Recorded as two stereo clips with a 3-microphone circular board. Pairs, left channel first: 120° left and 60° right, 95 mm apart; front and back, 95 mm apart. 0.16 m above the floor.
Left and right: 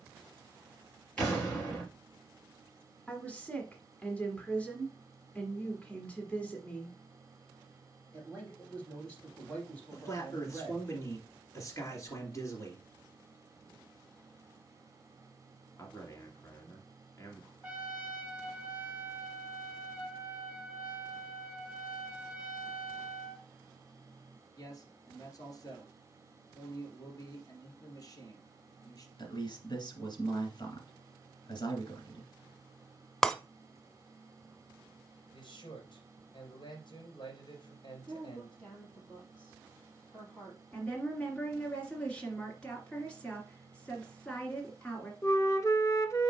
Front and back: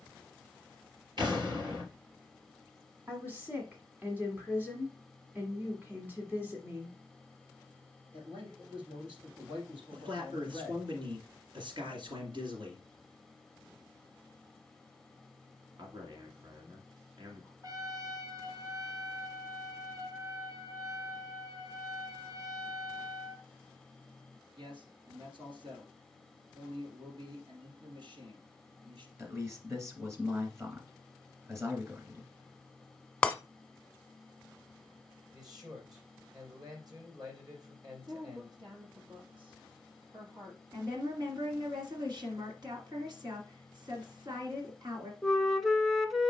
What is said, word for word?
I was sick and in prison, and you came to visit me. At length it was noticed that the white was the flat earth swung beneath, the sky swam dizzily. Opera and Yes, and that's all settled. Only it will be an infamous shame. At least this was my thought, as I regarded it. It is short, and the lantern lighted it from end to end. Looked down at the books, her heart. And then, remembering the resolution marked out for herself, subsided outward.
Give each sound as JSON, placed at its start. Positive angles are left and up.
{"t": 1.2, "sound": "an explosion", "azimuth_deg": -160, "distance_m": 4.0}
{"t": 3.1, "sound": "a woman speaking", "azimuth_deg": 170, "distance_m": 1.4}
{"t": 8.1, "sound": "a man speaking", "azimuth_deg": -165, "distance_m": 4.0}
{"t": 9.9, "sound": "a man speaking", "azimuth_deg": 170, "distance_m": 2.0}
{"t": 15.8, "sound": "a man speaking", "azimuth_deg": 170, "distance_m": 2.0}
{"t": 17.6, "sound": "a trumpet", "azimuth_deg": -135, "distance_m": 1.3}
{"t": 24.6, "sound": "a man speaking", "azimuth_deg": 165, "distance_m": 2.5}
{"t": 29.2, "sound": "a man speaking", "azimuth_deg": 130, "distance_m": 2.0}
{"t": 33.2, "sound": "breaking glass", "azimuth_deg": 40, "distance_m": 0.8}
{"t": 35.3, "sound": "a man speaking", "azimuth_deg": 145, "distance_m": 3.5}
{"t": 38.0, "sound": "a woman speaking", "azimuth_deg": -165, "distance_m": 3.5}
{"t": 40.7, "sound": "a woman speaking", "azimuth_deg": -165, "distance_m": 2.5}
{"t": 45.2, "sound": "a flute", "azimuth_deg": 85, "distance_m": 0.7}